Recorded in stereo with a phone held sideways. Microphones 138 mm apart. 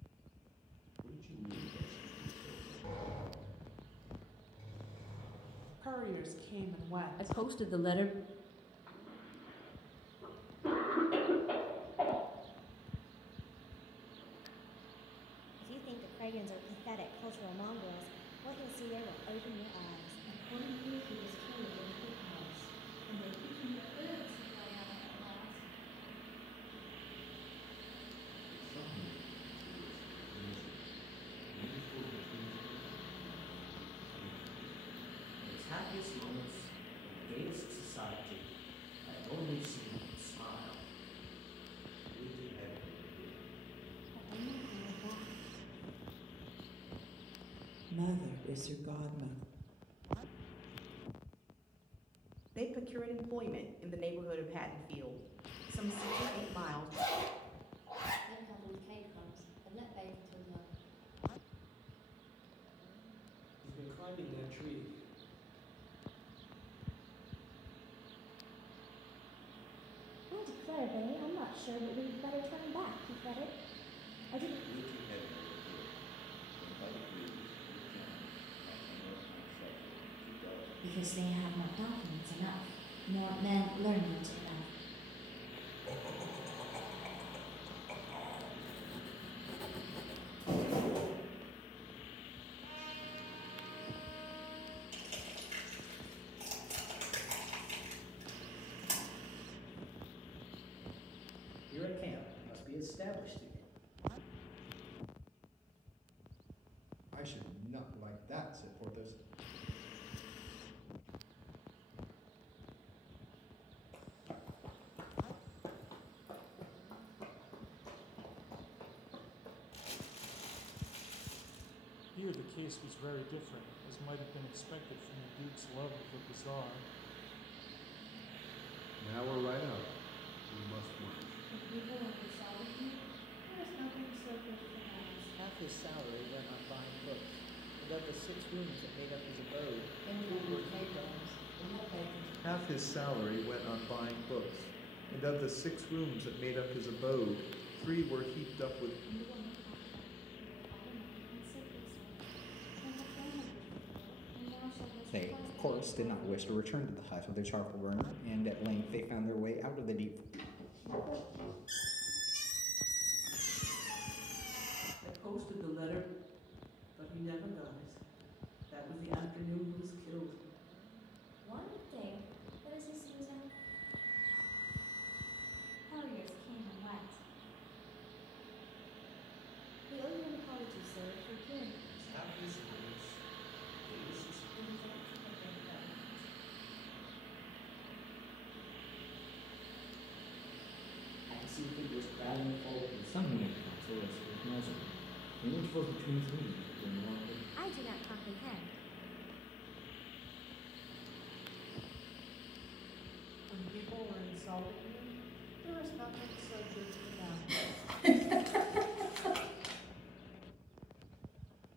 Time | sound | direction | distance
1.0 | a man speaking | 25° right (ahead or behind) | 1.3 m
2.8 | a sliding door | 40° left (ahead or behind) | 1.6 m
5.8 | a woman speaking | 30° right (ahead or behind) | 0.9 m
7.2 | a woman speaking | 35° left (ahead or behind) | 0.5 m
8.9 | a cough | 10° right (ahead or behind) | 2 m
15.6 | a woman speaking | 55° left (ahead or behind) | 0.6 m
20.3 | a woman speaking | 55° right (ahead or behind) | 1.7 m
23.4 | a woman speaking | 15° right (ahead or behind) | 2.5 m
28.5 | a man speaking | 45° left (ahead or behind) | 1.8 m
35.4 | a man speaking | 10° right (ahead or behind) | 1.5 m
42.1 | a man speaking | 45° right (ahead or behind) | 1.7 m
44.1 | a woman speaking | 45° left (ahead or behind) | 1.3 m
47.9 | a woman speaking | 60° right (ahead or behind) | 0.7 m
52.6 | a woman speaking | 10° right (ahead or behind) | 1.0 m
55.9 | a zipper | 25° left (ahead or behind) | 1.2 m
58.3 | a woman speaking | 55° right (ahead or behind) | 1.8 m
63.6 | a man speaking | 55° right (ahead or behind) | 2.5 m
70.3 | a woman speaking | 35° right (ahead or behind) | 0.5 m
74.7 | a man speaking | 70° left (ahead or behind) | 1.0 m
80.8 | a woman speaking | 65° right (ahead or behind) | 0.9 m
85.9 | laughter | 5° right (ahead or behind) | 1.8 m
88.6 | writing | centre (ahead or behind) | 0.7 m
90.4 | crumpling | 35° left (ahead or behind) | 2 m
92.5 | a trumpet | 60° right (ahead or behind) | 4 m
94.9 | crushing | 65° right (ahead or behind) | 3 m
101.7 | a man speaking | 15° left (ahead or behind) | 1.2 m
107.1 | a man speaking | 60° right (ahead or behind) | 1.0 m
113.9 | running footsteps | centre (ahead or behind) | 1.1 m
119.7 | crumpling | 45° left (ahead or behind) | 1.1 m
122.2 | a man speaking | 40° left (ahead or behind) | 0.6 m
129.0 | a man speaking | 15° right (ahead or behind) | 0.6 m
131.5 | a woman speaking | 70° right (ahead or behind) | 2 m
135.4 | a man speaking | 40° right (ahead or behind) | 0.5 m
140.1 | a woman speaking | 35° left (ahead or behind) | 2.0 m
142.4 | a man speaking | 20° left (ahead or behind) | 0.8 m
149.1 | a woman speaking | 35° left (ahead or behind) | 1.0 m
155.1 | a man speaking | 60° left (ahead or behind) | 0.6 m
160.3 | a squeak | 65° left (ahead or behind) | 1.0 m
165.0 | a woman speaking | 25° right (ahead or behind) | 1.8 m
171.4 | a woman speaking | 40° right (ahead or behind) | 2 m
173.5 | a flute | 30° left (ahead or behind) | 0.5 m
175.9 | a woman speaking | 40° left (ahead or behind) | 1.5 m
179.9 | a woman speaking | 30° right (ahead or behind) | 0.7 m
181.8 | a man speaking | 55° right (ahead or behind) | 2 m
184.5 | a woman speaking | 80° left | 1.5 m
191.3 | a man speaking | 50° right (ahead or behind) | 2.5 m
192.9 | a man speaking | 45° left (ahead or behind) | 0.8 m
197.6 | a woman speaking | 15° left (ahead or behind) | 0.6 m
203.5 | a woman speaking | centre (ahead or behind) | 2.5 m
207.5 | a giggle | 5° right (ahead or behind) | 1.5 m